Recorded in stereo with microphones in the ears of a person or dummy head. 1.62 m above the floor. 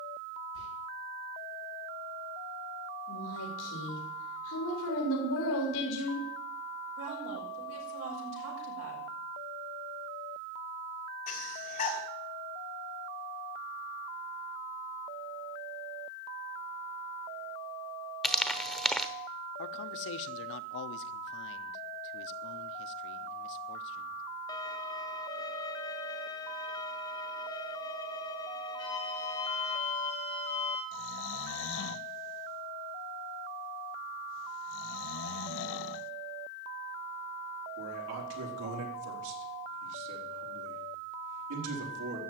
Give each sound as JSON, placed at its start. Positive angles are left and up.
{"t": 0.5, "sound": "whispering", "side_deg": -60, "distance_m": 9.0}
{"t": 3.1, "sound": "a woman speaking", "side_deg": 75, "distance_m": 4.0}
{"t": 7.0, "sound": "a woman speaking", "side_deg": -75, "distance_m": 7.0}
{"t": 11.3, "sound": "breathing", "side_deg": 35, "distance_m": 1.9}
{"t": 18.2, "sound": "frying", "side_deg": 0, "distance_m": 0.9}
{"t": 19.6, "sound": "a man speaking", "side_deg": 65, "distance_m": 0.9}
{"t": 24.5, "sound": "a violin", "side_deg": 15, "distance_m": 0.6}
{"t": 28.8, "sound": "a flute", "side_deg": 25, "distance_m": 5.5}
{"t": 30.9, "sound": "snoring", "side_deg": 60, "distance_m": 0.6}
{"t": 37.8, "sound": "a man speaking", "side_deg": -85, "distance_m": 4.5}